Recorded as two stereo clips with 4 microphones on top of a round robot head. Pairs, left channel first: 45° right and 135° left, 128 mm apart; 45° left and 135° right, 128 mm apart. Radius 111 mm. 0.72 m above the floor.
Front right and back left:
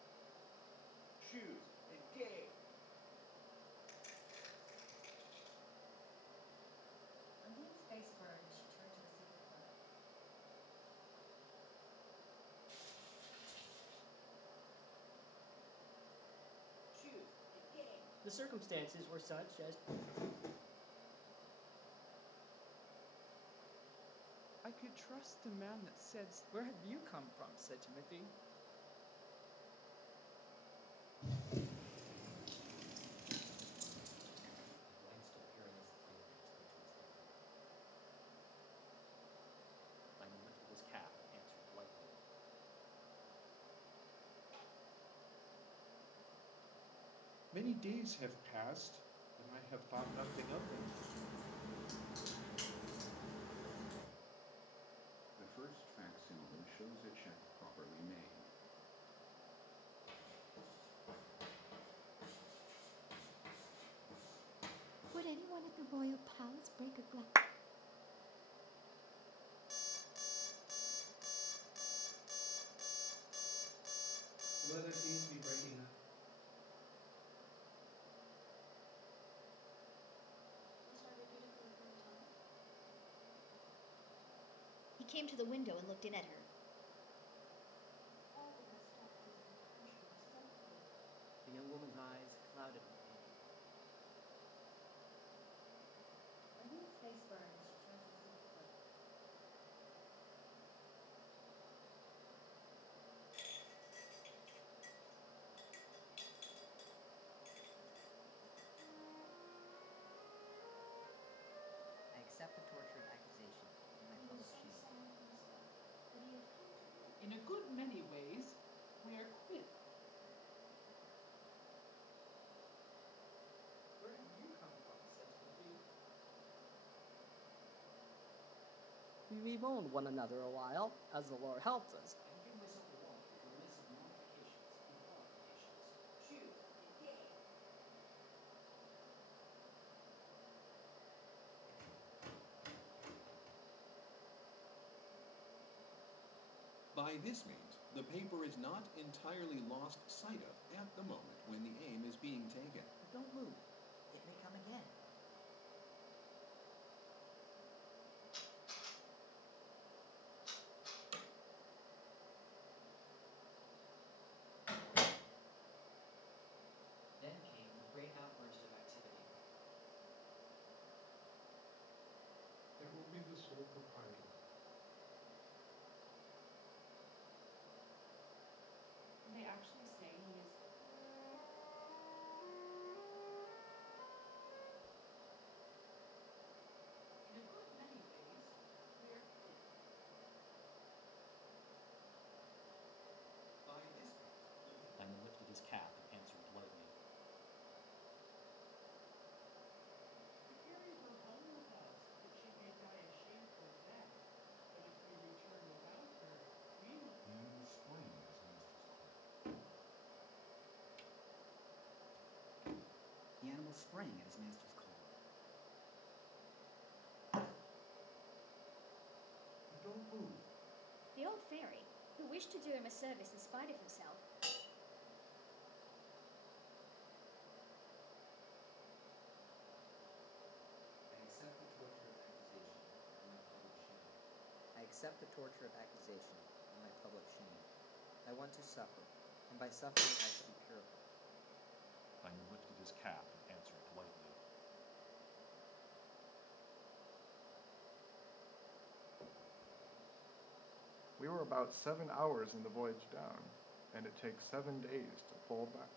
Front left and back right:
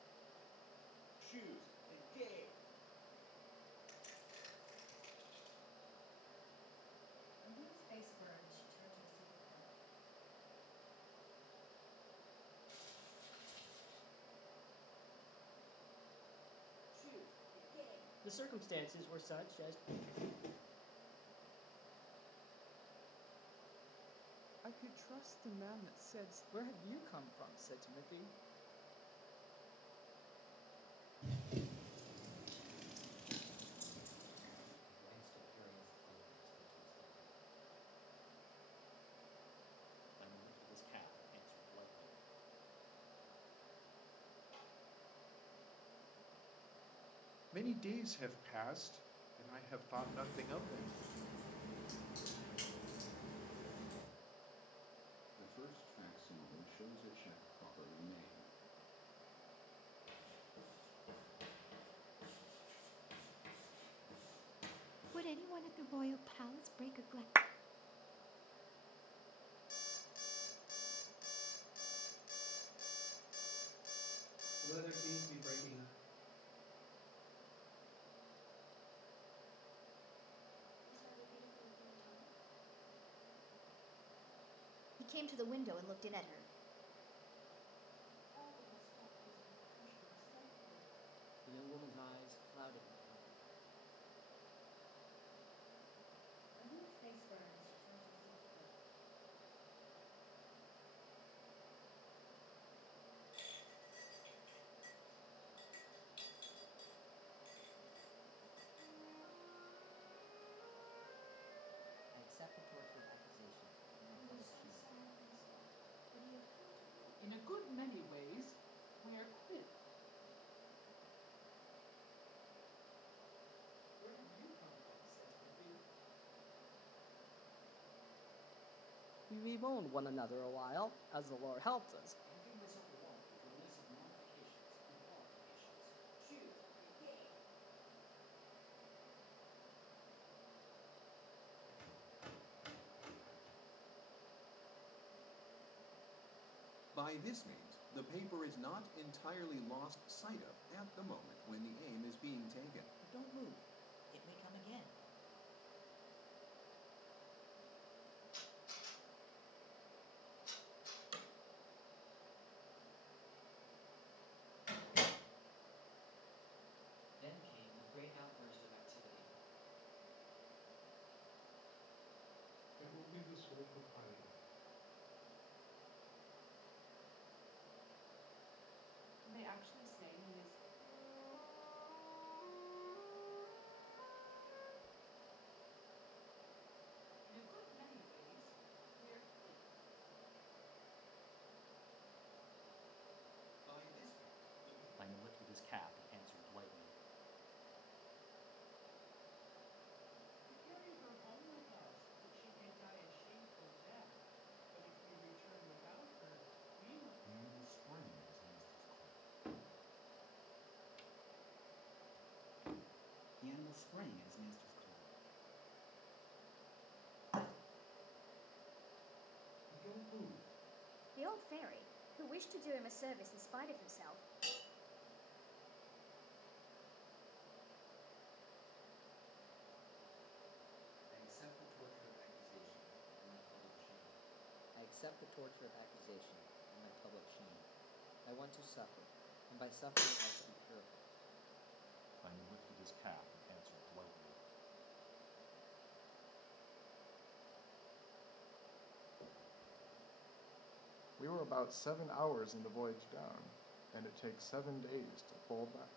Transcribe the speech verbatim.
Shoot and game. I'm doing spacebar and she charging supercar. Shoot and game. The circumstances were such as I could trust the man that said, "Where have you come from?" said Timothy. Writing still hearing his field picks into his head. Underneath his cap, answered bluntly. Many days have passed, and I have thought nothing of them. The first facsimile shows a check properly made. Would anyone at the Royal Palace break a glass? The weather seems to be breaking up. Shall I repeat it for the third time? He came to the window and looked in at her. All the best doctors in the country are sent for. The young woman's eyes clouded with pain. I'm doing spacebar and she charging supercar. I accept the tortured accusation in my public speech. In a good many ways, we are quits. Where have you come from? Said Timothy. We've owned one another a while, as the Lord helps us. I can give myself a walk into a mess of modifications and qualifications. Shoot and game. By this means, the paper is not entirely lost sight of at the moment when the aim is being taken. But don't move. It may come again. Then came a great outburst of activity. It will be the sole proprietor. Did they actually say he is... In a good many ways, we are quits. By this means, the Lyman lifted his cap and answered lightly. We carry her home with us, that she may die a shameful death. But if we return without her, we will... The animal sprang at his master's call. The animal sprang at his master's call. But don't move. The old fairy, who wished to do him a service in spite of himself, I accept the torture of accusation and my public shame. I accept the torture of accusation and my public shame. I want to suffer, and by suffering I shall be purified. Lyman lifted his cap and answered lightly. We were about seven hours in the voyage down, and it takes seven days to pull back.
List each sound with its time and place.
1.2 s a man speaking: 30° left, 1.5 m
3.9 s a crack: 20° left, 6.5 m
7.4 s a woman speaking: 30° left, 6 m
12.7 s crumpling: 105° left, 7 m
16.9 s a man speaking: 15° right, 1.6 m
18.2 s a man speaking: 90° left, 1.4 m
19.9 s crumpling: 20° left, 1.3 m
24.6 s a woman speaking: 140° right, 0.6 m
26.5 s a woman speaking: 50° left, 0.8 m
31.2 s running footsteps: 100° right, 0.9 m; by 34.8 s 115° left, 1.6 m
34.9 s a man speaking: 100° left, 3 m
40.2 s a man speaking: 55° left, 1.5 m
44.5 s tapping: 130° left, 6 m
47.5 s a man speaking: 145° left, 1.3 m
50.0 s a crack: 40° left, 4 m
55.4 s a man speaking: 25° left, 1.4 m
60.1 s writing: 20° left, 3.5 m
65.1 s a woman speaking: 120° left, 0.7 m
67.3 s a clap: 170° left, 0.6 m
69.7 s an alarm clock: 45° left, 2.5 m
74.6 s a man speaking: 115° left, 3.5 m
80.9 s a woman speaking: 85° left, 3.5 m
85.0 s a woman speaking: 65° right, 0.9 m
88.3 s a woman speaking: 10° left, 5 m
91.5 s a man speaking: 65° left, 1.3 m
96.6 s a woman speaking: 25° left, 1.6 m
103.3 s a clink: 5° right, 2.5 m
108.8 s a flute: 125° left, 6.5 m
112.1 s a man speaking: 125° right, 1.2 m
114.2 s a woman speaking: 75° left, 4 m
117.2 s a woman speaking: 10° right, 1.6 m
124.0 s a woman speaking: 30° left, 2.5 m
129.3 s a man speaking: 90° left, 0.5 m
132.2 s a man speaking: 105° left, 6.5 m
136.2 s a man speaking: 115° left, 6.5 m
141.7 s a rattle: 145° left, 1.9 m
146.9 s a man speaking: 15° right, 1.0 m
153.0 s a man speaking: 10° left, 1.6 m
158.3 s a camera shutter: 40° left, 4.5 m
161.1 s hammering: 170° left, 1.9 m
164.7 s a door slam: 30° left, 3 m
167.2 s a man speaking: 10° left, 4.5 m
172.8 s a man speaking: 90° left, 3 m
179.2 s a woman speaking: 160° left, 2.5 m
180.8 s a flute: 10° right, 2 m
184.8 s a squeak: 75° left, 1.5 m
187.2 s a woman speaking: 130° left, 6 m
193.6 s a man speaking: 20° left, 5.5 m
195.0 s a man speaking: 55° right, 1.4 m
200.5 s a woman speaking: 135° left, 5.5 m
207.2 s a man speaking: 155° left, 2.5 m
209.4 s a cupboard door: 145° left, 0.7 m
213.4 s a man speaking: 45° left, 1.5 m
217.3 s a thud: 165° left, 2 m
219.7 s a man speaking: 50° left, 2.5 m
221.2 s a man speaking: 160° left, 1.1 m
224.4 s a bell: 50° left, 4.5 m
231.1 s a man speaking: 135° left, 5 m
234.8 s a man speaking: 10° left, 0.9 m
240.0 s breaking glass: 120° left, 1.2 m
242.2 s a man speaking: 125° right, 1.1 m
249.2 s a finger snap: 50° left, 2.0 m
251.2 s a man speaking: 65° left, 0.8 m